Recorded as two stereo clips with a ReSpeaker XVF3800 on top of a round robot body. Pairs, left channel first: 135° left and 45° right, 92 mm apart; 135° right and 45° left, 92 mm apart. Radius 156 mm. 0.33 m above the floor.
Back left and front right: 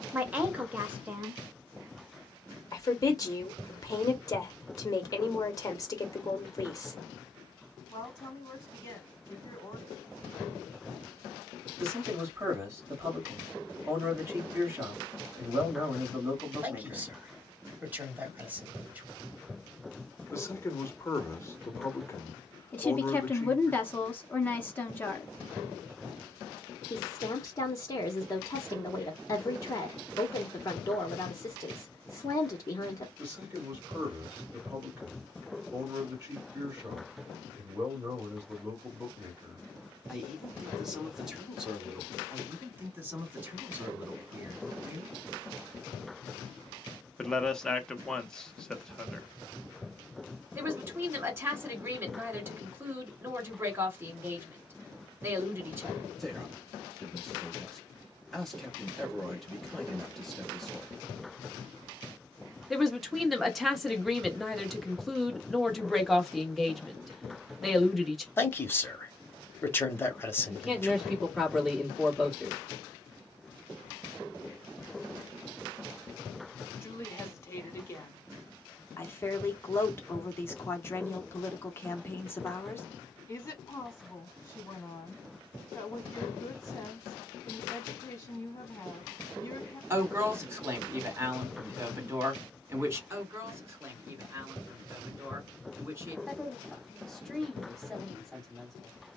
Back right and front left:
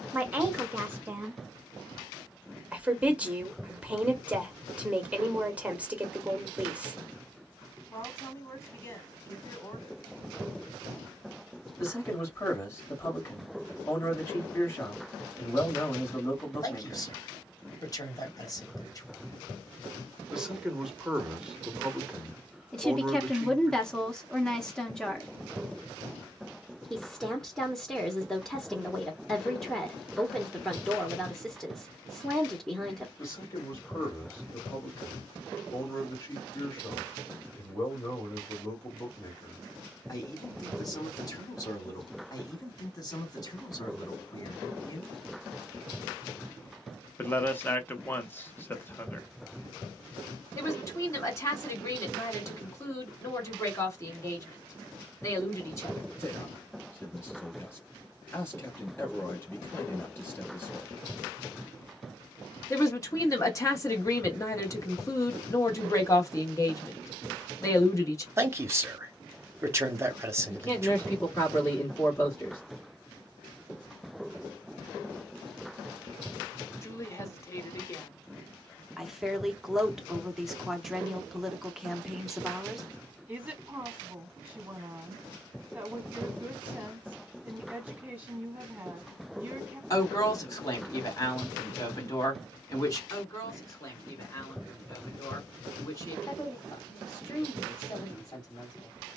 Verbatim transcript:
My ankle, gasped Anne. I forbid you, on pain of death, to make any more attempts to get the Golden Fleece. Well, tell me where to begin. With your order. The second was Purvis, the publican, owner of the cheap beer shop, and well known as the local bookmaker. Thank you, sir. Return that message. The second was Purvis, the publican. It should be kept in wooden vessels or nice stone jars. He stamped down the stairs as though testing the weight of every tread, opened the front door without assistance, slammed it behind him. The second was Purvis, the publican, owner of the cheap beer shop, and well known as the local bookmaker. I even think that some of the turtles are a little. I even think that some of the turtles are a little queer, don't you? But let us act at once, said the hunter. There was between them a tacit agreement neither to conclude nor to break off the engagement. They eluded each other. There, said Missus Oldcastle. Ask Captain Everard to be kind enough to step this way. There was between them a tacit agreement neither to conclude nor to break off the engagement. They eluded each other. Thank you, sir. Returned that reticent. You can't nurse people properly in four posters. Julie hesitated again. I fairly gloat over these quadrennial political campaigns of ours. Is it possible, she went on, that with your good sense and the education you have had, you are kept... Oh, girls, exclaimed Eva Allen from the open door, in which... Oh, girls, exclaimed Eva Allen from the open door, in which she had never thought me extremely silly and sentimental.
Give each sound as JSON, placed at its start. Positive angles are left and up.
{"t": 0.1, "sound": "a woman speaking", "azimuth_deg": 5, "distance_m": 0.9}
{"t": 2.7, "sound": "a woman speaking", "azimuth_deg": 115, "distance_m": 1.0}
{"t": 7.9, "sound": "a woman speaking", "azimuth_deg": -175, "distance_m": 1.8}
{"t": 11.8, "sound": "a man speaking", "azimuth_deg": -95, "distance_m": 1.4}
{"t": 16.6, "sound": "a man speaking", "azimuth_deg": -110, "distance_m": 1.7}
{"t": 20.3, "sound": "a man speaking", "azimuth_deg": 120, "distance_m": 1.1}
{"t": 22.7, "sound": "a woman speaking", "azimuth_deg": 155, "distance_m": 0.8}
{"t": 26.9, "sound": "a woman speaking", "azimuth_deg": 145, "distance_m": 1.0}
{"t": 33.2, "sound": "a man speaking", "azimuth_deg": -110, "distance_m": 1.6}
{"t": 40.1, "sound": "a man speaking", "azimuth_deg": -125, "distance_m": 1.8}
{"t": 42.3, "sound": "a man speaking", "azimuth_deg": -110, "distance_m": 1.8}
{"t": 47.2, "sound": "a man speaking", "azimuth_deg": -155, "distance_m": 0.8}
{"t": 50.5, "sound": "a woman speaking", "azimuth_deg": -100, "distance_m": 1.8}
{"t": 56.2, "sound": "a man speaking", "azimuth_deg": -140, "distance_m": 1.2}
{"t": 62.7, "sound": "a woman speaking", "azimuth_deg": -135, "distance_m": 0.9}
{"t": 68.4, "sound": "a man speaking", "azimuth_deg": 85, "distance_m": 1.0}
{"t": 70.5, "sound": "a man speaking", "azimuth_deg": -135, "distance_m": 1.6}
{"t": 76.8, "sound": "a woman speaking", "azimuth_deg": 180, "distance_m": 1.3}
{"t": 79.0, "sound": "a woman speaking", "azimuth_deg": 130, "distance_m": 0.9}
{"t": 83.3, "sound": "a woman speaking", "azimuth_deg": 100, "distance_m": 1.5}
{"t": 89.9, "sound": "a woman speaking", "azimuth_deg": -100, "distance_m": 1.5}
{"t": 93.1, "sound": "a woman speaking", "azimuth_deg": -95, "distance_m": 1.7}
{"t": 96.3, "sound": "a woman speaking", "azimuth_deg": -140, "distance_m": 1.3}